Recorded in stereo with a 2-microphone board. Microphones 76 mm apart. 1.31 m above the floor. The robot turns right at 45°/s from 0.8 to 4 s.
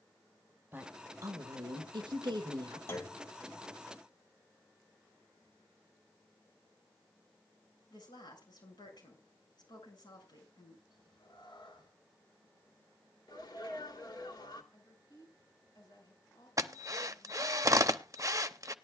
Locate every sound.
0.7 s a woman speaking: 155° right, 1.7 m; by 2.8 s 65° right, 1.7 m
2.9 s a clunk: 35° left (ahead or behind), 1.8 m; by 3.2 s 50° left (ahead or behind), 1.8 m
7.9 s a woman speaking: 70° left (ahead or behind), 7.5 m
10.9 s a cat meowing: 85° left, 6.5 m
13.3 s a sneeze: 70° left (ahead or behind), 3 m
14.7 s a woman speaking: 80° left, 6.5 m
16.6 s a drill: 45° right (ahead or behind), 0.6 m